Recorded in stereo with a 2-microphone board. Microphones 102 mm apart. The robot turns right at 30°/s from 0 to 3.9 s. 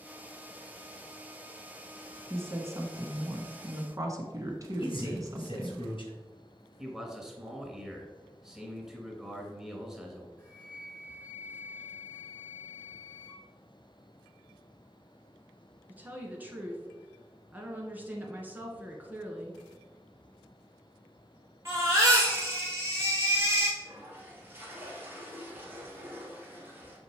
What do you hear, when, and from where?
2.3 s a woman speaking: 135° right, 1.2 m; by 5.8 s 85° right, 1.2 m
4.8 s a man speaking: 65° left (ahead or behind), 2.5 m
6.8 s a man speaking: 5° right (ahead or behind), 1.5 m
10.4 s a flute: 20° left (ahead or behind), 2.5 m
15.9 s a woman speaking: 15° right (ahead or behind), 1.5 m
21.6 s a baby crying: 30° right (ahead or behind), 3 m
23.8 s a toilet flushing: 20° right (ahead or behind), 2.0 m